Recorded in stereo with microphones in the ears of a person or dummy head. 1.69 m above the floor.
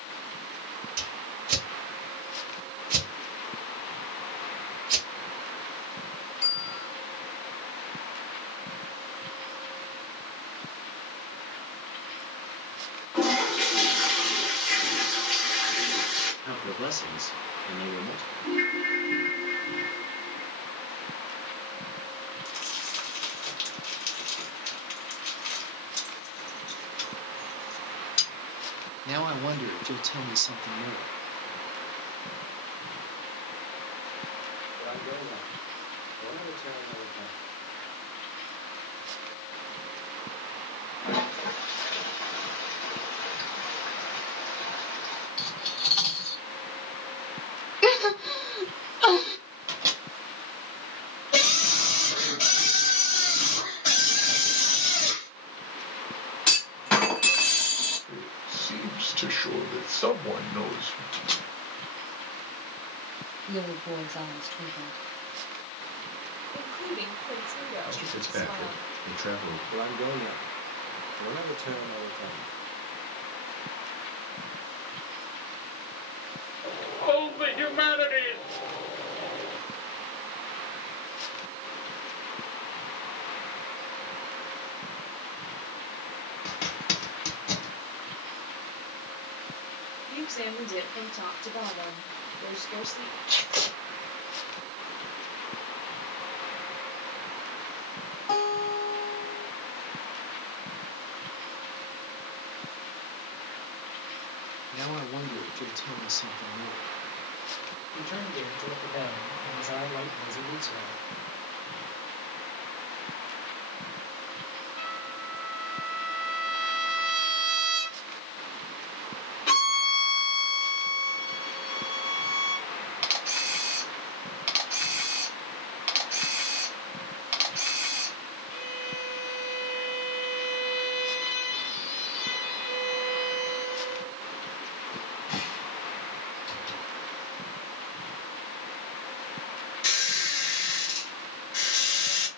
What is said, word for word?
Count the blessings, and they will multiply. Now I wonder if you'll tell me something more. But I will not. Don't ever tell another thing. To show that someone knows. The old boy's eyes twinkled. Including Prince Leo. Mister Fitzpatrick, the traveler. Where I'm going now. Don't ever tell another thing. Oh, the humanities! He examined it from top to bottom. There was scarcely... Now I wonder if you'll tell me something more. He turned in to look about him, and his eye lightened as he did so.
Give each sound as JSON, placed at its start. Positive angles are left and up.
{"t": 1.0, "sound": "a whoosh", "side_deg": -50, "distance_m": 0.8}
{"t": 6.4, "sound": "a bell", "side_deg": 45, "distance_m": 1.8}
{"t": 13.1, "sound": "a toilet flushing", "side_deg": 0, "distance_m": 0.8}
{"t": 16.4, "sound": "a man speaking", "side_deg": 70, "distance_m": 1.2}
{"t": 18.4, "sound": "a ringtone", "side_deg": -35, "distance_m": 1.5}
{"t": 22.4, "sound": "crumpling", "side_deg": 50, "distance_m": 1.2}
{"t": 26.0, "sound": "keys jangling", "side_deg": 50, "distance_m": 1.5}
{"t": 29.1, "sound": "a man speaking", "side_deg": -55, "distance_m": 0.5}
{"t": 34.8, "sound": "a man speaking", "side_deg": 50, "distance_m": 1.1}
{"t": 41.0, "sound": "a toilet flushing", "side_deg": 15, "distance_m": 1.1}
{"t": 45.4, "sound": "cutlery clinking", "side_deg": 5, "distance_m": 1.5}
{"t": 47.8, "sound": "a gasp", "side_deg": 5, "distance_m": 0.5}
{"t": 49.7, "sound": "a microwave", "side_deg": -15, "distance_m": 0.7}
{"t": 51.3, "sound": "a scream", "side_deg": 45, "distance_m": 1.5}
{"t": 56.5, "sound": "a clunk", "side_deg": 10, "distance_m": 1.3}
{"t": 58.1, "sound": "a man speaking", "side_deg": -5, "distance_m": 1.1}
{"t": 61.1, "sound": "a microwave", "side_deg": 35, "distance_m": 1.0}
{"t": 63.5, "sound": "a woman speaking", "side_deg": -20, "distance_m": 0.7}
{"t": 66.5, "sound": "a woman speaking", "side_deg": -10, "distance_m": 1.0}
{"t": 67.9, "sound": "a man speaking", "side_deg": -60, "distance_m": 0.9}
{"t": 69.7, "sound": "a man speaking", "side_deg": -70, "distance_m": 0.5}
{"t": 76.6, "sound": "a shout", "side_deg": 40, "distance_m": 1.1}
{"t": 86.5, "sound": "a zipper", "side_deg": 55, "distance_m": 1.1}
{"t": 90.1, "sound": "a woman speaking", "side_deg": 50, "distance_m": 1.4}
{"t": 93.3, "sound": "tape being pulled", "side_deg": -25, "distance_m": 1.5}
{"t": 98.3, "sound": "a guitar", "side_deg": 45, "distance_m": 1.7}
{"t": 104.7, "sound": "a man speaking", "side_deg": 85, "distance_m": 0.6}
{"t": 107.9, "sound": "a man speaking", "side_deg": 55, "distance_m": 1.2}
{"t": 114.8, "sound": "a trumpet", "side_deg": -45, "distance_m": 1.0}
{"t": 119.5, "sound": "a violin", "side_deg": 30, "distance_m": 1.0}
{"t": 123.0, "sound": "a camera shutter", "side_deg": -10, "distance_m": 0.7}
{"t": 128.5, "sound": "a violin", "side_deg": 40, "distance_m": 0.7}
{"t": 134.9, "sound": "a cupboard door", "side_deg": 50, "distance_m": 1.3}
{"t": 139.8, "sound": "a squeak", "side_deg": 65, "distance_m": 1.1}